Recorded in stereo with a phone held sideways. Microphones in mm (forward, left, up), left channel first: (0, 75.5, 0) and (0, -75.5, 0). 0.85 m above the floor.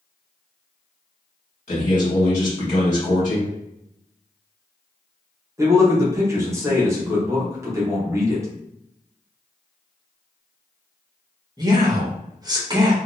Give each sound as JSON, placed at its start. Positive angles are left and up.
{"t": 1.7, "sound": "a man speaking", "side_deg": 50, "distance_m": 1.4}
{"t": 5.6, "sound": "a man speaking", "side_deg": -20, "distance_m": 0.8}
{"t": 11.6, "sound": "a man speaking", "side_deg": -25, "distance_m": 0.7}